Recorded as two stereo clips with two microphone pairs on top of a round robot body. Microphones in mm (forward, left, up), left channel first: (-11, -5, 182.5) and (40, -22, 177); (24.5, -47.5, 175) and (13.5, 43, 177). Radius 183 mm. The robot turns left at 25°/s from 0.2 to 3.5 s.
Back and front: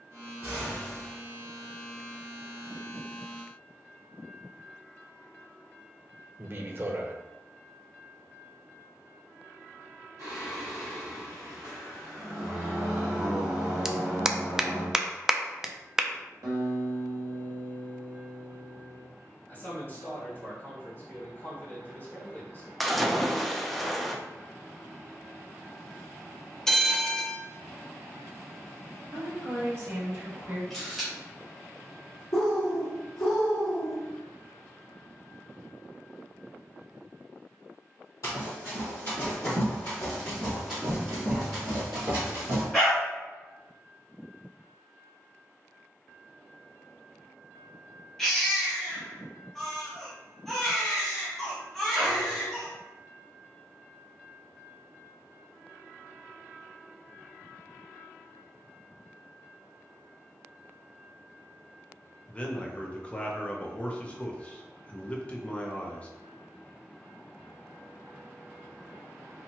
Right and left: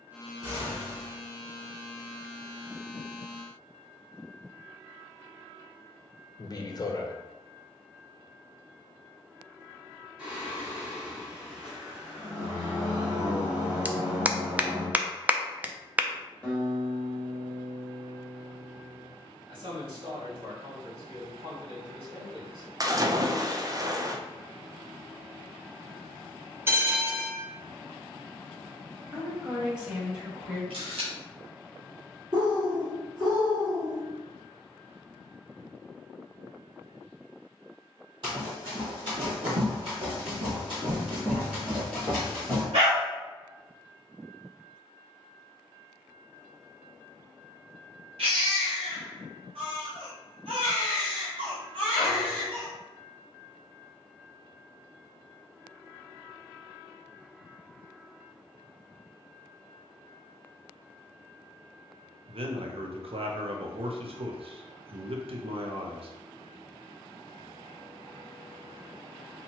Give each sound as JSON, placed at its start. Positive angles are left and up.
{"t": 0.4, "sound": "an explosion", "azimuth_deg": -90, "distance_m": 1.0}
{"t": 6.4, "sound": "a man speaking", "azimuth_deg": -50, "distance_m": 0.7}
{"t": 10.2, "sound": "singing", "azimuth_deg": 15, "distance_m": 0.8}
{"t": 13.8, "sound": "a clap", "azimuth_deg": 35, "distance_m": 0.5}
{"t": 16.4, "sound": "a guitar", "azimuth_deg": -5, "distance_m": 1.0}
{"t": 19.5, "sound": "a man speaking", "azimuth_deg": 115, "distance_m": 1.8}
{"t": 22.8, "sound": "a splash", "azimuth_deg": 65, "distance_m": 0.6}
{"t": 26.7, "sound": "a bell", "azimuth_deg": 70, "distance_m": 0.9}
{"t": 29.1, "sound": "a woman speaking", "azimuth_deg": 15, "distance_m": 1.4}
{"t": 30.7, "sound": "a camera shutter", "azimuth_deg": 75, "distance_m": 0.6}
{"t": 32.3, "sound": "a bird", "azimuth_deg": 140, "distance_m": 0.5}
{"t": 38.2, "sound": "running footsteps", "azimuth_deg": 135, "distance_m": 1.7}
{"t": 42.7, "sound": "a dog barking", "azimuth_deg": 85, "distance_m": 0.8}
{"t": 48.2, "sound": "a baby crying", "azimuth_deg": 80, "distance_m": 0.6}
{"t": 52.0, "sound": "a clunk", "azimuth_deg": -80, "distance_m": 0.5}
{"t": 62.3, "sound": "a man speaking", "azimuth_deg": 90, "distance_m": 0.6}